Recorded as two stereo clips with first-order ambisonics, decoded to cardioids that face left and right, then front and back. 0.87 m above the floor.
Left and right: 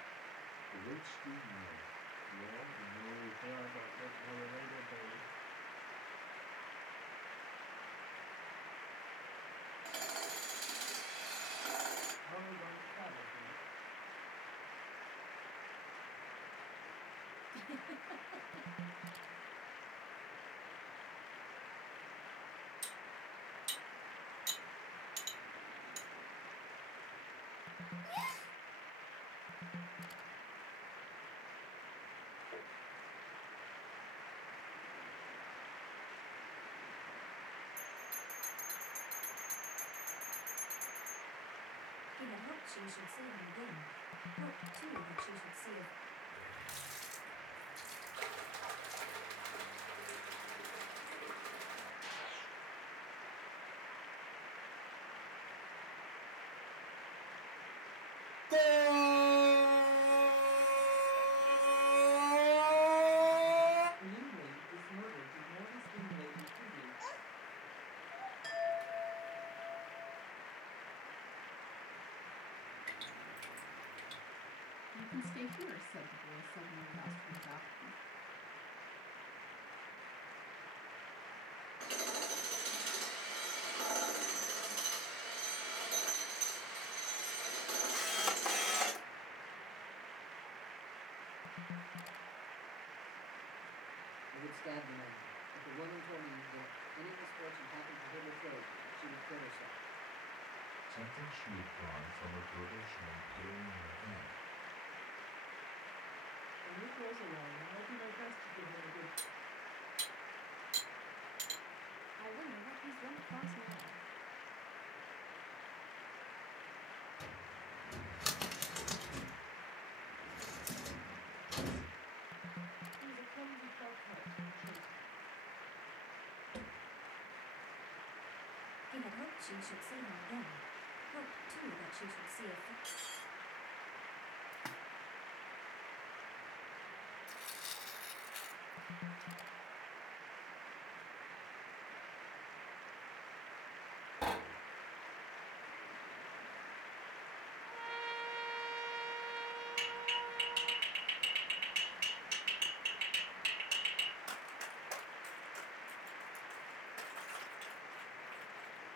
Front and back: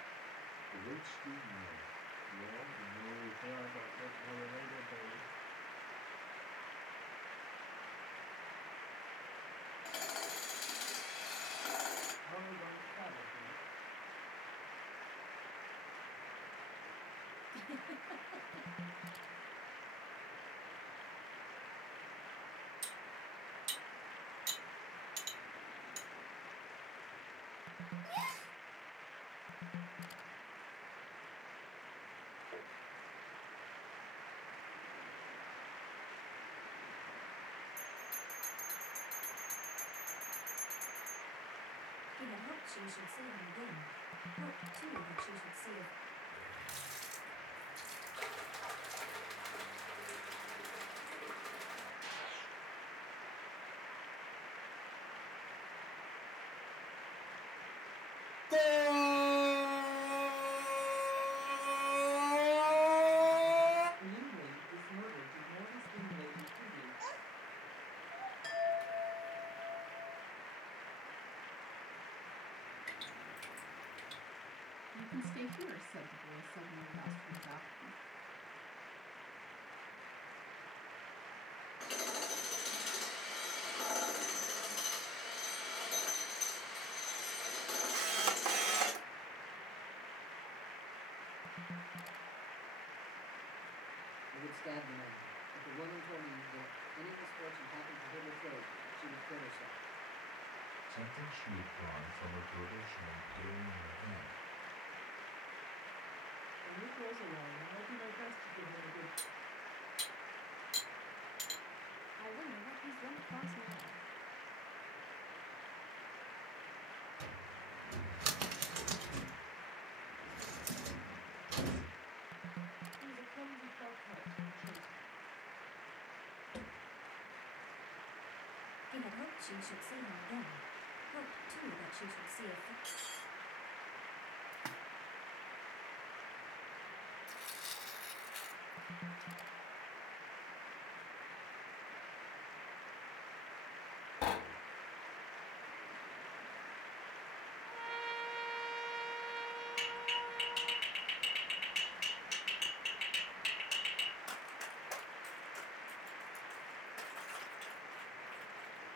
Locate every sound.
0.7 s a man speaking: 80° right, 4 m
3.4 s a man speaking: 105° right, 0.7 m
9.8 s hammering: 50° right, 1.0 m
12.2 s a man speaking: 120° right, 3.5 m
17.5 s a giggle: 120° right, 3 m
22.8 s cutlery clinking: 140° right, 1.5 m
28.0 s a gasp: 175° right, 1.1 m
32.5 s tapping: 120° right, 3 m
37.8 s a bell: 95° right, 3 m
42.2 s a woman speaking: 115° right, 3 m
45.0 s frying: 160° left, 0.7 m
46.3 s a running tap: 145° right, 2.5 m
48.1 s a splash: 105° right, 0.5 m
52.0 s a gunshot: 140° right, 1.5 m
58.5 s a shout: 100° right, 1.3 m
64.0 s a woman speaking: 165° right, 1.2 m
67.0 s a child speaking: straight behind, 1.1 m
68.4 s a chime: 150° right, 1.4 m
72.9 s dripping: 115° right, 3 m
74.9 s a woman speaking: 150° left, 1.0 m
81.8 s hammering: 70° right, 2 m
87.9 s a camera shutter: 175° right, 1.0 m
94.3 s a man speaking: 110° right, 2 m
100.9 s a man speaking: 175° right, 2.5 m
106.6 s a woman speaking: 130° right, 1.8 m
109.2 s cutlery clinking: 95° right, 3 m
112.2 s a woman speaking: 80° right, 0.6 m
117.2 s a cupboard door: 170° right, 1.2 m
123.0 s a woman speaking: 105° right, 3 m
126.5 s a thud: 65° right, 0.9 m
128.9 s a woman speaking: 15° left, 0.7 m
132.8 s cutlery clinking: 145° right, 2.5 m
134.5 s a splash: 155° right, 0.7 m
137.3 s tearing paper: 55° left, 0.9 m
144.2 s knocking: 10° right, 0.7 m
147.7 s a trumpet: 105° right, 0.8 m
149.8 s a clap: 80° right, 4 m
154.3 s running footsteps: 90° right, 1.5 m; by 158.8 s 85° right, 4 m